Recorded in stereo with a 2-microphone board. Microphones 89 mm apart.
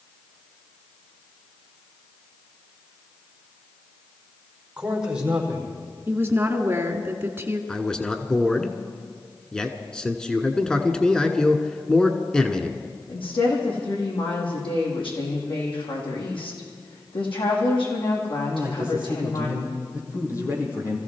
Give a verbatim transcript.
Corinth is nothing. He was not aware that the tears... I was not bored. Yet, since you have been talking to me, I feel more animated. Instead of the thirty miles a day which they had made farther east, the travelers were now glad to cover ten miles. The food is ready for him.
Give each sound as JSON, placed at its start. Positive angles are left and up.
{"t": 4.8, "sound": "a man speaking", "side_deg": -5, "distance_m": 5.0}
{"t": 6.1, "sound": "a woman speaking", "side_deg": -25, "distance_m": 1.7}
{"t": 7.7, "sound": "a man speaking", "side_deg": 10, "distance_m": 1.2}
{"t": 13.1, "sound": "a woman speaking", "side_deg": 75, "distance_m": 5.5}
{"t": 18.5, "sound": "a man speaking", "side_deg": 40, "distance_m": 4.0}